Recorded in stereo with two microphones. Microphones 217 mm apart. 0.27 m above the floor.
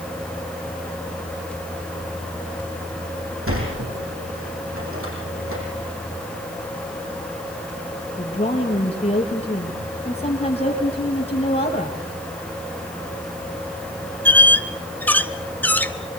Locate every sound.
3.5 s a sliding door: 85° right, 7.5 m
8.2 s a woman speaking: 30° left (ahead or behind), 6.5 m
14.2 s a squeak: 10° left (ahead or behind), 1.0 m